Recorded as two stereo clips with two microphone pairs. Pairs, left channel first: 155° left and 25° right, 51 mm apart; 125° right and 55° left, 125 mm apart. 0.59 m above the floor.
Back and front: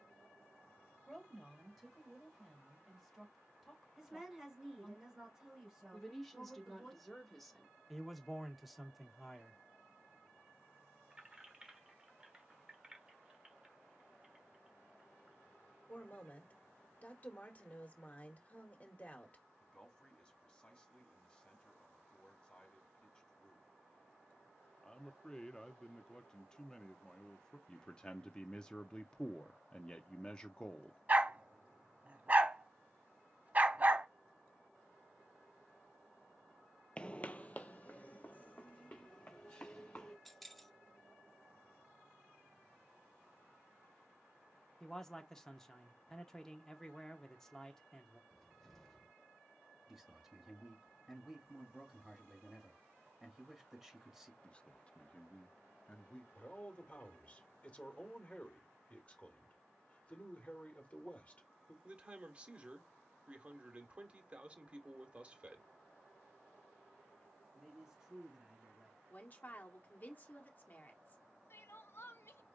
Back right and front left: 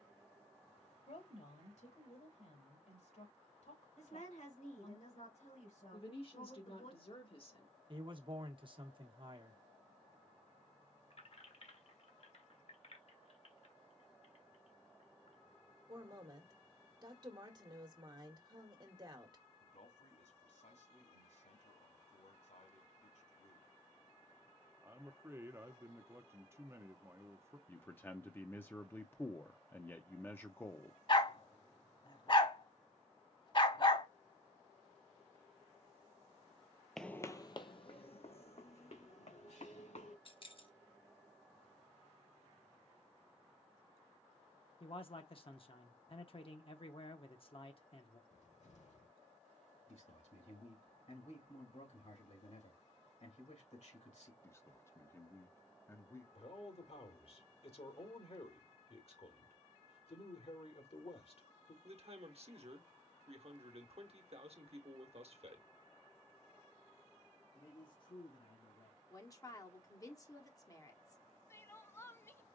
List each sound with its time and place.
1.1 s a woman speaking: 120° right, 3 m
4.0 s a woman speaking: 105° right, 2.5 m
5.9 s a woman speaking: 125° right, 1.7 m
7.9 s a man speaking: 65° left, 1.2 m
11.1 s keys jangling: 105° right, 1.4 m
15.9 s a woman speaking: 100° left, 1.5 m
19.6 s a man speaking: 135° right, 3 m
24.8 s a man speaking: 95° left, 0.6 m
27.7 s a man speaking: 170° right, 0.6 m
31.1 s a dog barking: 80° right, 0.8 m
37.0 s footsteps: 145° left, 0.6 m; by 40.1 s 150° right, 3 m
40.2 s keys jangling: 125° right, 0.7 m
44.8 s a man speaking: 135° right, 0.8 m
48.3 s a cupboard door: 125° right, 1.8 m
49.9 s a man speaking: 115° right, 3 m
54.4 s a man speaking: 170° right, 0.8 m
56.4 s a man speaking: 150° right, 1.9 m
61.8 s a man speaking: 35° left, 1.2 m
67.5 s a man speaking: 100° right, 1.0 m
69.1 s a woman speaking: 175° right, 1.4 m
71.5 s crying: 170° left, 0.7 m